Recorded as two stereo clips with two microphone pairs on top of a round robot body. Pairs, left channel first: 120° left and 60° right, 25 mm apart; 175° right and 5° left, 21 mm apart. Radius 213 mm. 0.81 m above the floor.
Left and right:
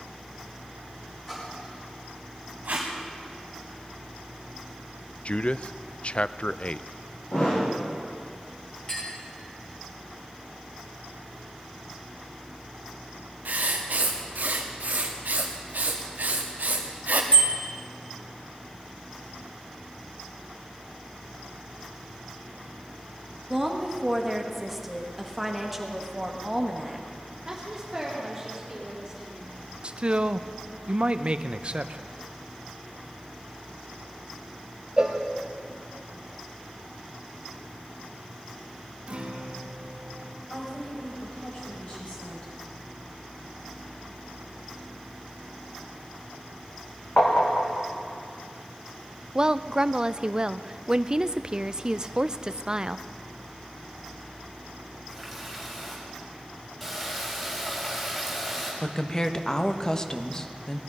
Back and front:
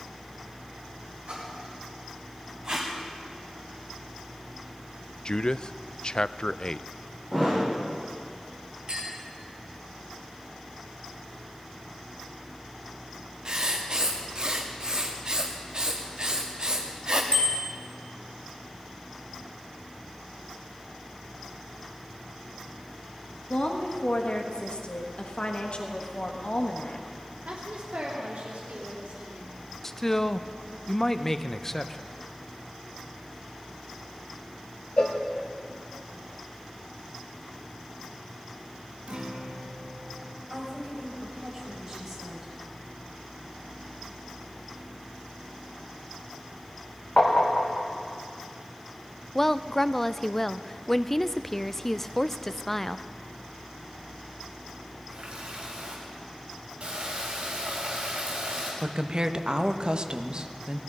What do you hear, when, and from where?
1.3 s a splash: 40° left, 4.5 m
2.6 s tape being pulled: 50° right, 1.0 m
5.2 s a man speaking: 145° left, 0.5 m
7.3 s a thud: 95° left, 8 m
8.9 s a clink: 55° left, 7 m
13.4 s writing: 50° right, 0.9 m
17.3 s a bicycle bell: 145° left, 3.5 m
23.5 s a woman speaking: 150° right, 1.7 m
27.4 s a woman speaking: 20° left, 3 m
29.8 s a man speaking: 110° right, 0.7 m
35.0 s a cowbell: 130° right, 0.5 m
39.1 s a guitar: 25° right, 1.9 m
40.5 s a woman speaking: 80° left, 6 m
47.2 s tapping: 145° left, 0.8 m
49.4 s a woman speaking: 115° right, 0.6 m
55.1 s a running tap: 35° left, 4 m
58.8 s a woman speaking: 50° left, 1.1 m